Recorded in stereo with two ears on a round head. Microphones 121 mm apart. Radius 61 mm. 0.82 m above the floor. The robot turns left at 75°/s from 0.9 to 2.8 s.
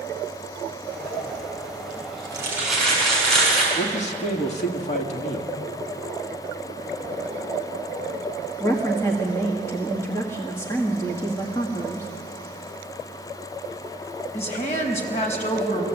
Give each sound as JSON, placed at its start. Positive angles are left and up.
{"t": 1.0, "sound": "crumpling", "side_deg": -50, "distance_m": 7.0}
{"t": 3.8, "sound": "a man speaking", "side_deg": 60, "distance_m": 1.8}
{"t": 8.6, "sound": "a woman speaking", "side_deg": 20, "distance_m": 1.6}
{"t": 14.3, "sound": "a woman speaking", "side_deg": 50, "distance_m": 4.0}